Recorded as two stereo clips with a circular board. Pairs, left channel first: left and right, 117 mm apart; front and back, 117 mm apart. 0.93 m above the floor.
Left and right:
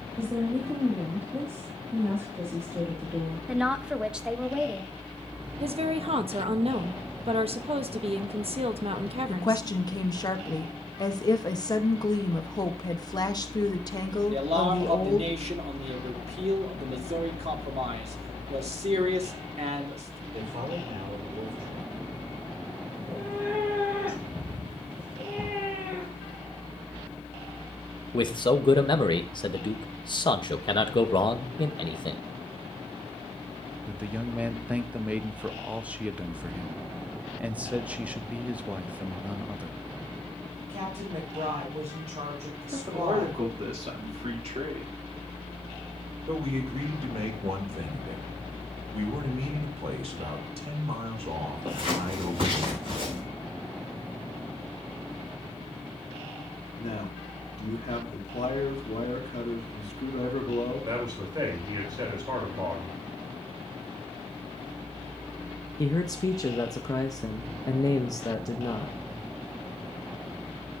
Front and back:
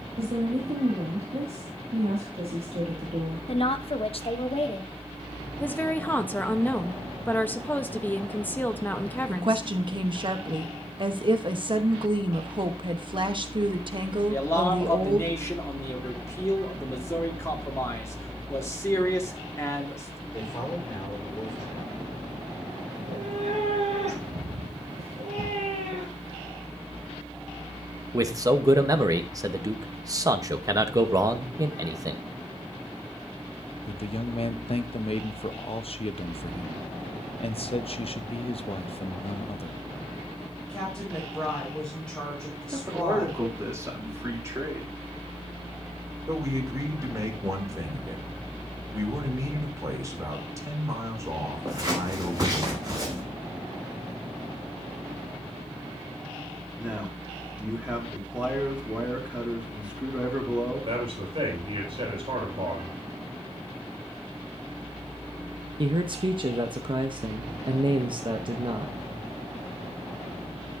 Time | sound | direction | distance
0.2 | a woman speaking | 155° right | 1.9 m
3.5 | a woman speaking | 10° right | 0.8 m
5.6 | a woman speaking | 75° right | 0.8 m
9.3 | a woman speaking | 140° left | 0.9 m
14.3 | a man speaking | 65° right | 1.7 m
20.3 | a man speaking | 65° right | 7.5 m
22.9 | a cat meowing | 170° right | 4.5 m
28.1 | a man speaking | 130° left | 0.8 m
33.9 | a man speaking | 15° right | 0.7 m
40.7 | a woman speaking | 85° right | 4.5 m
42.7 | a man speaking | 115° right | 2.5 m
46.3 | a man speaking | 120° right | 3 m
51.6 | scissors | 125° right | 5 m
56.8 | a man speaking | 100° left | 2 m
60.8 | a man speaking | 140° right | 4.5 m
65.8 | a man speaking | 145° left | 0.7 m